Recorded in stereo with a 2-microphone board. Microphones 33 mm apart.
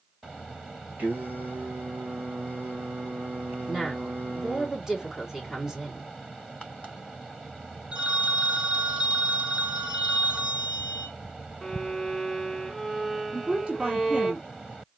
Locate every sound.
1.0 s singing: 80° right, 2.5 m
3.7 s a woman speaking: 15° right (ahead or behind), 1.7 m
7.9 s a phone ringing: 40° right (ahead or behind), 1.2 m
11.6 s a violin: 5° right (ahead or behind), 1.2 m
13.3 s a woman speaking: 35° right (ahead or behind), 1.5 m